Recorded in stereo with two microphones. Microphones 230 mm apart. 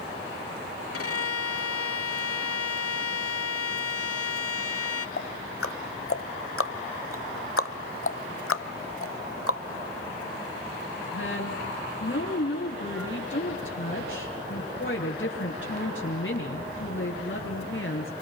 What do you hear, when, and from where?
0.9 s a violin: 85° left, 0.7 m
5.2 s ticking: 70° left (ahead or behind), 1.0 m
11.1 s a woman speaking: 50° left (ahead or behind), 5.5 m